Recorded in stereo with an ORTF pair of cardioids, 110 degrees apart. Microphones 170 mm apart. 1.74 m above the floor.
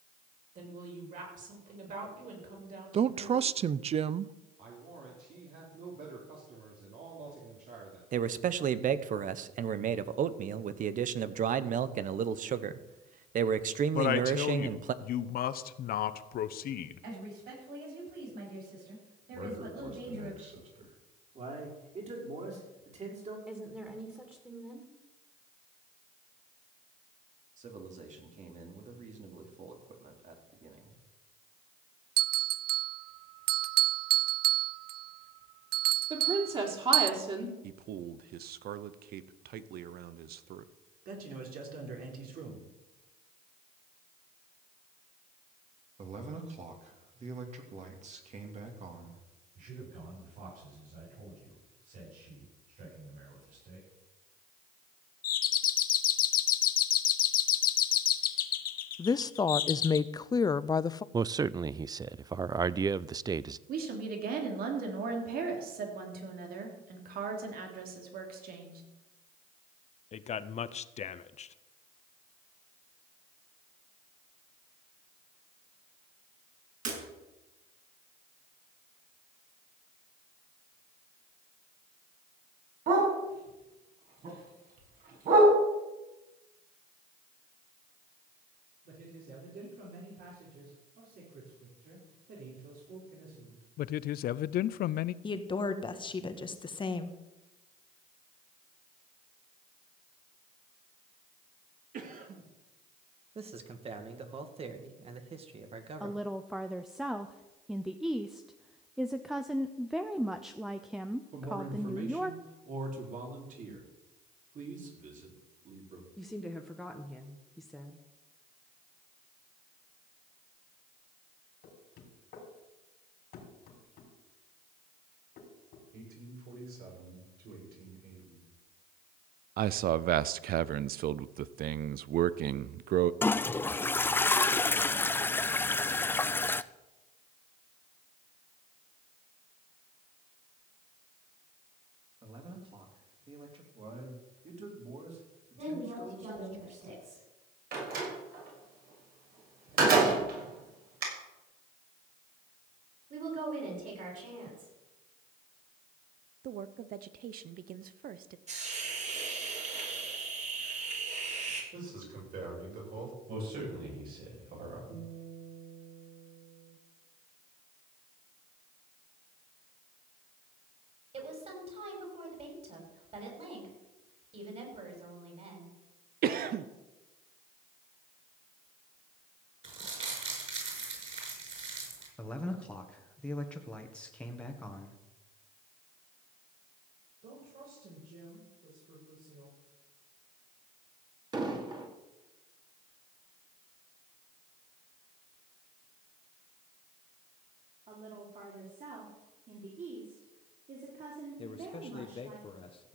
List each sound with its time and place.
0.6 s a woman speaking: 50° right, 6.5 m
2.9 s a woman speaking: 40° right, 0.6 m
4.6 s a man speaking: 55° right, 3.5 m
8.1 s a man speaking: 50° right, 1.0 m
13.9 s a woman speaking: 65° left, 1.0 m
17.0 s a woman speaking: 70° right, 9 m
19.3 s a man speaking: 45° right, 7.5 m
21.4 s a man speaking: 40° right, 5.5 m
23.5 s a woman speaking: 10° right, 3 m
27.6 s a man speaking: 45° right, 3 m
32.2 s a bell: 65° right, 0.5 m
36.1 s a woman speaking: 35° right, 4.5 m
37.6 s a man speaking: 65° right, 1.0 m
41.0 s a man speaking: 60° right, 4 m
46.0 s a man speaking: 45° right, 3 m
49.5 s a man speaking: 55° right, 10 m
55.2 s a doorbell: 60° left, 1.0 m
59.0 s a woman speaking: 25° left, 0.6 m
61.1 s a man speaking: 20° right, 0.5 m
63.7 s a woman speaking: 60° right, 3 m
70.1 s a man speaking: 40° left, 0.8 m
76.8 s breaking glass: 50° right, 5.5 m
82.9 s a dog barking: 60° right, 6 m
88.8 s a man speaking: 60° right, 5 m
93.8 s a man speaking: 65° left, 0.6 m
95.2 s a woman speaking: 30° left, 1.5 m
101.9 s a cough: 55° right, 3 m
103.3 s a man speaking: 35° right, 2 m
106.0 s a woman speaking: straight ahead, 0.8 m
111.3 s a man speaking: 50° right, 4.5 m
116.2 s a woman speaking: straight ahead, 1.4 m
121.6 s knocking: 70° left, 3.5 m
125.9 s a man speaking: 65° right, 7 m
129.6 s a man speaking: 60° right, 0.6 m
133.2 s a toilet flushing: 15° left, 0.5 m
142.2 s a man speaking: 30° right, 3.5 m
143.8 s a man speaking: 40° right, 4 m
145.6 s a woman speaking: 40° right, 7 m
147.7 s a door slam: 60° right, 6.5 m
153.1 s a woman speaking: 50° right, 8 m
156.4 s a woman speaking: 60° right, 1.0 m
158.5 s a hiss: 45° right, 3.5 m
161.7 s a man speaking: 55° right, 7.5 m
163.3 s a man speaking: 65° right, 9 m
164.9 s a guitar: 50° right, 6 m
171.1 s a woman speaking: 40° right, 6.5 m
176.2 s a cough: 60° right, 1.0 m
179.6 s crumpling: 40° right, 6.5 m
182.2 s a man speaking: 5° left, 1.7 m
187.2 s a woman speaking: 55° right, 7 m
191.3 s an explosion: 25° right, 2.5 m
197.9 s a woman speaking: 45° right, 4 m
201.4 s a man speaking: 35° left, 1.4 m